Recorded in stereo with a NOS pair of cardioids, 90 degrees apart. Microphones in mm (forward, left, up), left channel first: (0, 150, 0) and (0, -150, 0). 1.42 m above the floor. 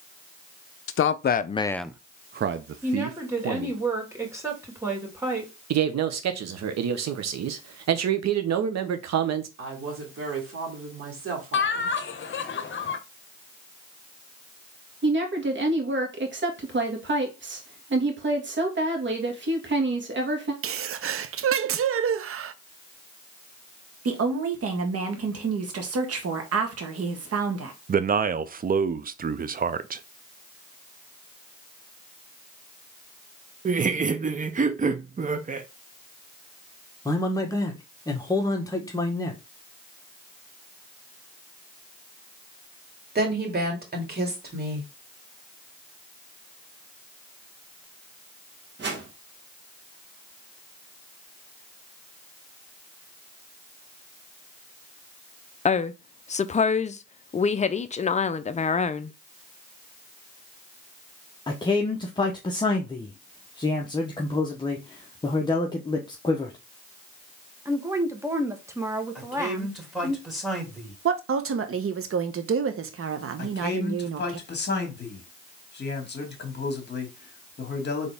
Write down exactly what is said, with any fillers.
Stop that man, cried the thief. He never did any work except to play the pipe. He gave no sketches of her idiosyncrasies, and she repeated no remembered comments. I wasn't very fond of him myself. He never did any work except to play the pipes, and he played so badly that few pennies ever found. The only thing a man continues to search for after he has found it. The Nile flows through his heart. Climb on my back and hold on tight to my neck. Then he bent and kissed me. Oh, suppose we had each an island of our own. I came to fight beside thee, she answered composedly, though her delicate lips quivered. I'm going to Bournemouth tomorrow with the lamb. I came to fight beside thee. What ultimately he was going to do with his caravan, he neither knew nor cared. I came to fight beside thee, she answered composedly, though her delicate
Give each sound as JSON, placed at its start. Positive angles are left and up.
{"t": 0.9, "sound": "a man speaking", "azimuth_deg": 45, "distance_m": 0.7}
{"t": 2.8, "sound": "a woman speaking", "azimuth_deg": -10, "distance_m": 2.5}
{"t": 5.7, "sound": "a man speaking", "azimuth_deg": -60, "distance_m": 1.0}
{"t": 9.6, "sound": "a woman speaking", "azimuth_deg": -45, "distance_m": 2.0}
{"t": 11.5, "sound": "laughter", "azimuth_deg": 40, "distance_m": 1.2}
{"t": 15.0, "sound": "a woman speaking", "azimuth_deg": -40, "distance_m": 2.0}
{"t": 20.6, "sound": "a sneeze", "azimuth_deg": -45, "distance_m": 0.6}
{"t": 24.1, "sound": "a woman speaking", "azimuth_deg": -50, "distance_m": 1.6}
{"t": 27.9, "sound": "a man speaking", "azimuth_deg": -30, "distance_m": 0.5}
{"t": 33.6, "sound": "laughter", "azimuth_deg": -25, "distance_m": 0.6}
{"t": 37.0, "sound": "a man speaking", "azimuth_deg": 10, "distance_m": 1.6}
{"t": 43.1, "sound": "a woman speaking", "azimuth_deg": -30, "distance_m": 2.5}
{"t": 48.8, "sound": "a whoosh", "azimuth_deg": -35, "distance_m": 1.8}
{"t": 55.6, "sound": "a woman speaking", "azimuth_deg": 25, "distance_m": 0.6}
{"t": 61.5, "sound": "a man speaking", "azimuth_deg": 15, "distance_m": 0.8}
{"t": 67.7, "sound": "a woman speaking", "azimuth_deg": -10, "distance_m": 1.2}
{"t": 69.2, "sound": "a man speaking", "azimuth_deg": 0, "distance_m": 2.5}
{"t": 71.0, "sound": "a woman speaking", "azimuth_deg": -45, "distance_m": 1.0}
{"t": 73.4, "sound": "a man speaking", "azimuth_deg": 35, "distance_m": 2.0}